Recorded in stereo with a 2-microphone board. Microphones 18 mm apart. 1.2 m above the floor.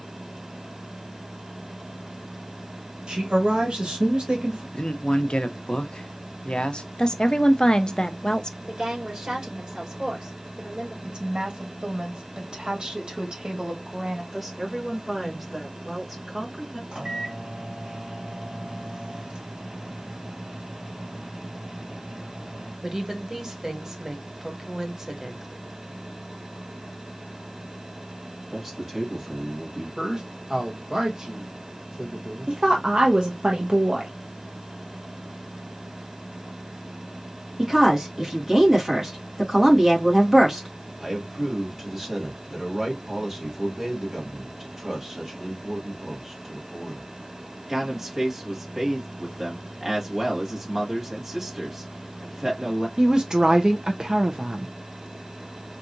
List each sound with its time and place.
3.1 s a man speaking: 70° right (ahead or behind), 1.5 m
4.7 s a man speaking: 65° left (ahead or behind), 0.7 m
7.0 s a woman speaking: 50° left (ahead or behind), 0.6 m
8.7 s a woman speaking: 45° right (ahead or behind), 2 m
11.0 s a woman speaking: 55° right (ahead or behind), 1.9 m
14.3 s a woman speaking: 10° right (ahead or behind), 2.5 m
16.9 s a microwave: 60° right (ahead or behind), 1.9 m
22.8 s a woman speaking: 30° right (ahead or behind), 1.2 m
28.5 s a man speaking: 20° right (ahead or behind), 2.0 m
30.0 s a man speaking: 40° right (ahead or behind), 1.2 m
32.5 s a woman speaking: 55° right (ahead or behind), 0.8 m
37.6 s a woman speaking: 20° right (ahead or behind), 1.7 m
41.0 s a man speaking: 25° right (ahead or behind), 3 m
47.7 s a man speaking: 25° right (ahead or behind), 1.8 m
53.0 s a woman speaking: 40° right (ahead or behind), 0.5 m